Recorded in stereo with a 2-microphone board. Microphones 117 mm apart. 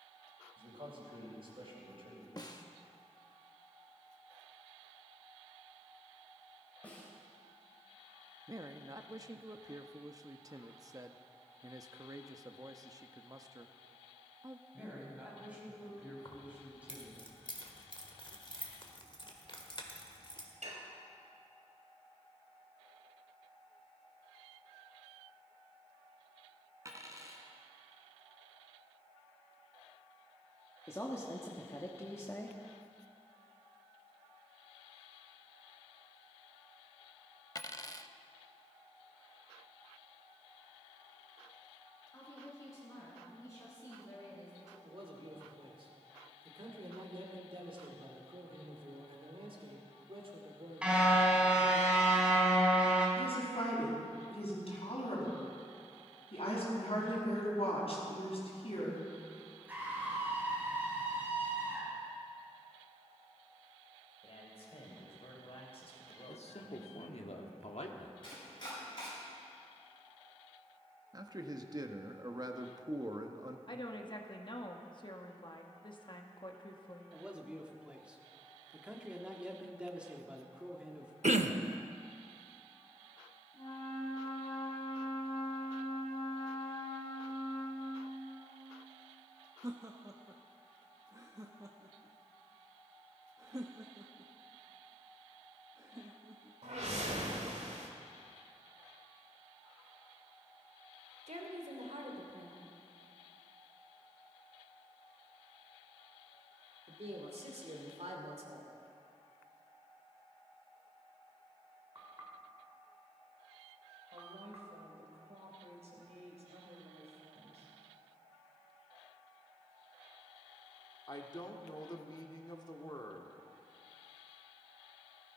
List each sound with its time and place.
0.6 s a man speaking: 50° right (ahead or behind), 4 m
2.4 s a snare drum: 35° left (ahead or behind), 1.0 m
6.8 s a snare drum: 15° left (ahead or behind), 3.5 m
8.5 s a man speaking: 30° right (ahead or behind), 0.7 m
14.7 s a man speaking: 10° right (ahead or behind), 5 m
16.2 s keys jangling: 45° left (ahead or behind), 1.6 m
20.6 s dishes clattering: 85° right, 2 m
26.9 s a dropped coin: 25° right (ahead or behind), 1.9 m
30.9 s a man speaking: 20° left (ahead or behind), 1.1 m
37.5 s a dropped coin: 30° left (ahead or behind), 0.6 m
42.1 s a woman speaking: 25° left (ahead or behind), 7 m
44.8 s a man speaking: 50° right (ahead or behind), 2.5 m
50.8 s a car horn: 10° right (ahead or behind), 3 m
53.2 s a woman speaking: 55° left (ahead or behind), 4.5 m
59.7 s a scream: 15° right (ahead or behind), 5.5 m
64.2 s a man speaking: 55° left (ahead or behind), 4 m
66.3 s a man speaking: 60° left (ahead or behind), 1.5 m
68.2 s chopping: 40° left (ahead or behind), 5.5 m
71.1 s a man speaking: 35° right (ahead or behind), 0.9 m
73.7 s a woman speaking: 40° left (ahead or behind), 1.3 m
77.1 s a man speaking: 10° right (ahead or behind), 1.5 m
81.2 s throat clearing: 75° right (ahead or behind), 0.7 m
83.5 s a flute: 50° left (ahead or behind), 3.5 m
89.6 s laughter: 30° right (ahead or behind), 0.8 m
96.6 s a whoosh: 75° right (ahead or behind), 1.6 m
101.3 s a woman speaking: 75° right (ahead or behind), 2 m
106.9 s a man speaking: 65° right (ahead or behind), 2.5 m
112.0 s knocking: 35° right (ahead or behind), 2 m
114.1 s a woman speaking: 65° right (ahead or behind), 3.5 m
121.1 s a woman speaking: 35° left (ahead or behind), 1.4 m